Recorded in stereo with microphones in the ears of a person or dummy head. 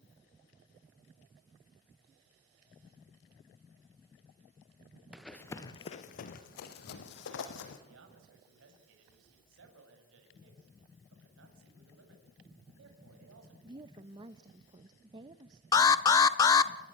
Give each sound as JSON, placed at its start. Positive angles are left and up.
{"t": 5.1, "sound": "running footsteps", "side_deg": -5, "distance_m": 1.6}
{"t": 7.9, "sound": "a man speaking", "side_deg": -90, "distance_m": 6.5}
{"t": 13.6, "sound": "a woman speaking", "side_deg": -30, "distance_m": 0.9}
{"t": 15.7, "sound": "an alarm", "side_deg": 20, "distance_m": 1.0}